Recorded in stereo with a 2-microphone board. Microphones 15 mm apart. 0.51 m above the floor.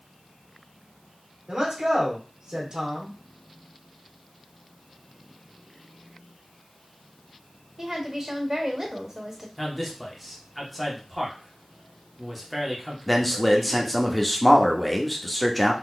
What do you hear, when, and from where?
1.5 s a man speaking: 55° right (ahead or behind), 1.8 m
7.8 s a woman speaking: 30° right (ahead or behind), 1.6 m
9.6 s a man speaking: 5° left (ahead or behind), 1.3 m
13.1 s a man speaking: 10° left (ahead or behind), 0.9 m